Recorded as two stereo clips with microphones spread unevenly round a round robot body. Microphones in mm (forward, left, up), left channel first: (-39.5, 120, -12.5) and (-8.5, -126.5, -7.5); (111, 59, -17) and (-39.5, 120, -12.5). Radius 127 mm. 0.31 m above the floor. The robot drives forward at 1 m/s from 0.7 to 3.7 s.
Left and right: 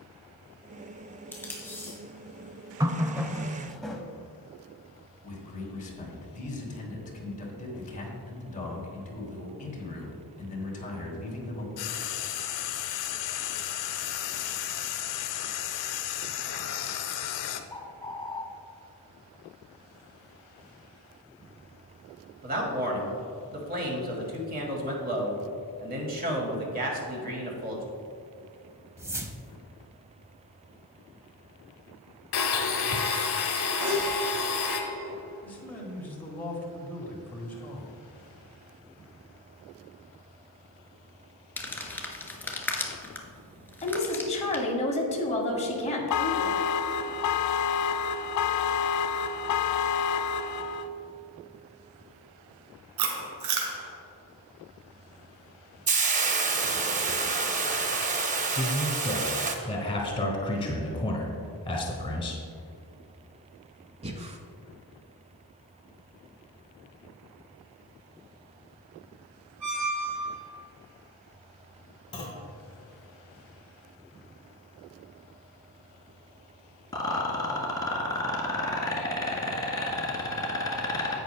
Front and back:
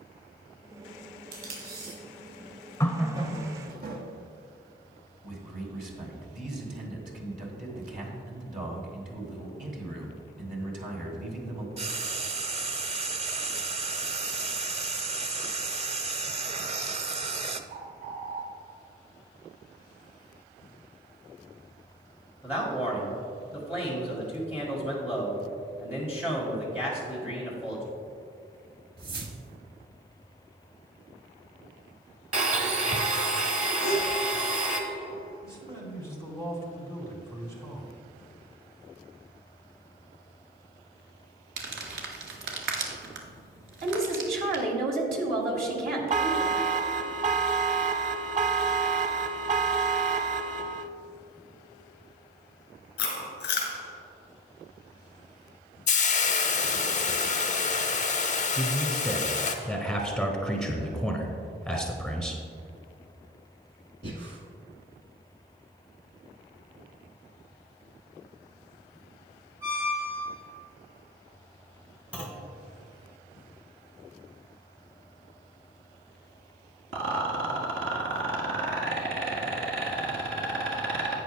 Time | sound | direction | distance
1.3 | tape being pulled | 175° left | 1.8 m
2.8 | a running tap | 30° right | 0.5 m
5.2 | a man speaking | 150° left | 2 m
11.8 | frying | 105° left | 0.7 m
17.7 | a bird | 170° left | 1.2 m
22.4 | a man speaking | 125° right | 1.8 m
29.0 | a whoosh | 160° right | 0.6 m
32.3 | a blender | 120° left | 1.3 m
33.8 | a sneeze | 70° right | 2.5 m
35.4 | a man speaking | 170° left | 1.3 m
41.6 | crumpling | straight behind | 1.2 m
43.8 | a woman speaking | 155° left | 1.7 m
46.1 | a buzzer | 110° left | 0.7 m
53.0 | chewing | 60° right | 2 m
55.9 | frying | 30° right | 0.6 m
58.5 | a man speaking | 60° left | 1.2 m
64.0 | breathing | 150° right | 0.9 m
69.6 | a squeak | 100° right | 3 m
72.1 | a clunk | 85° left | 1.6 m
76.9 | a rattle | 175° left | 1.5 m